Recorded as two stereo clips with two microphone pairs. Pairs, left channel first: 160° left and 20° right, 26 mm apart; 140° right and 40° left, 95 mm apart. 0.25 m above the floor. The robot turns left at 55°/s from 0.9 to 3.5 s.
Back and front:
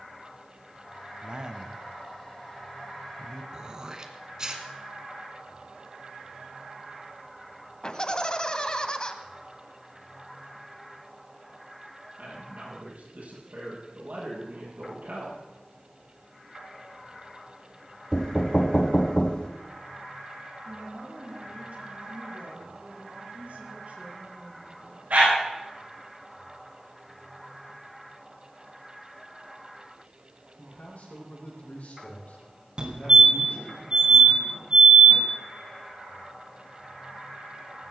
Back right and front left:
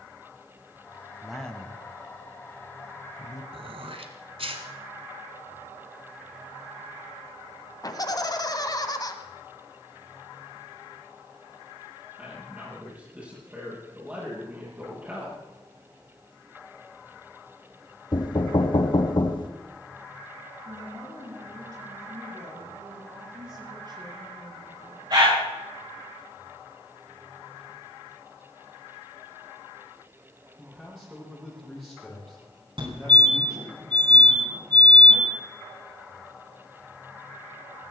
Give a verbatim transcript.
Man, And now there's this affair to the letter to be at the hotel. He passed over the three steps and never reached it.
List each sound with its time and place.
1.2 s a man speaking: 40° right, 1.3 m; by 3.4 s 165° right, 1.3 m
3.5 s throat clearing: 40° left, 1.6 m
7.8 s laughter: 165° right, 1.4 m
12.2 s a man speaking: 35° right, 7.5 m
18.1 s knocking: 160° right, 0.9 m
20.6 s a woman speaking: straight ahead, 7 m
25.1 s a dog barking: 5° right, 8 m
30.6 s a man speaking: 130° left, 8 m
32.8 s a fire alarm: 25° left, 3.5 m